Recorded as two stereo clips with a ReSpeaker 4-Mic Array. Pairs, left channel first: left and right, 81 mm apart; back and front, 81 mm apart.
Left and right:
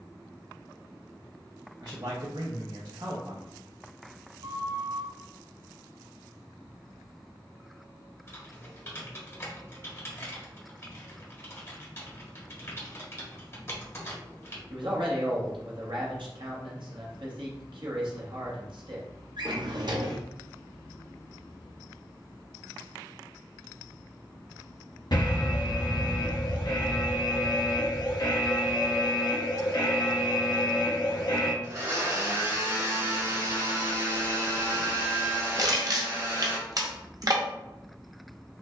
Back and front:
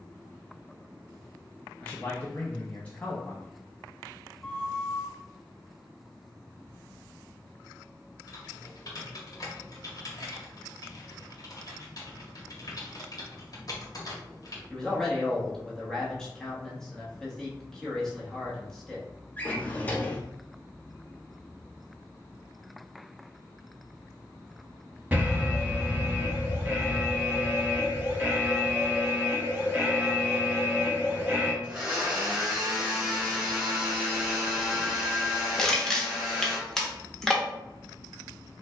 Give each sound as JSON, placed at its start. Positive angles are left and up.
{"t": 1.8, "sound": "a man speaking", "azimuth_deg": -110, "distance_m": 0.7}
{"t": 4.4, "sound": "a flute", "azimuth_deg": -105, "distance_m": 0.8}
{"t": 8.3, "sound": "typing on a keyboard", "azimuth_deg": 145, "distance_m": 1.5}
{"t": 14.7, "sound": "a man speaking", "azimuth_deg": -100, "distance_m": 1.0}
{"t": 19.4, "sound": "a drawer", "azimuth_deg": -110, "distance_m": 0.7}
{"t": 25.1, "sound": "an alarm", "azimuth_deg": 70, "distance_m": 1.1}
{"t": 31.6, "sound": "a blender", "azimuth_deg": -75, "distance_m": 1.9}
{"t": 35.6, "sound": "crushing", "azimuth_deg": -95, "distance_m": 0.7}